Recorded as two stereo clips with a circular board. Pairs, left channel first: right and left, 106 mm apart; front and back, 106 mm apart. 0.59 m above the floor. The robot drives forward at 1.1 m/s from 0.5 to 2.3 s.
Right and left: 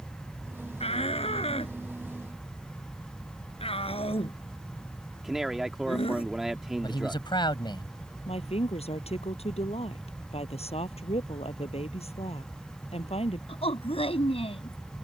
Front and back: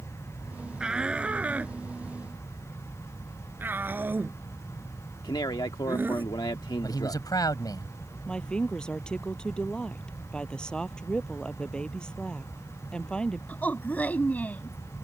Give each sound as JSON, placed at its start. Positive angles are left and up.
{"t": 0.8, "sound": "a shout", "azimuth_deg": -95}
{"t": 5.2, "sound": "a man speaking", "azimuth_deg": 5}
{"t": 6.8, "sound": "a man speaking", "azimuth_deg": -50}
{"t": 8.3, "sound": "a woman speaking", "azimuth_deg": -80}
{"t": 13.5, "sound": "a woman speaking", "azimuth_deg": -75}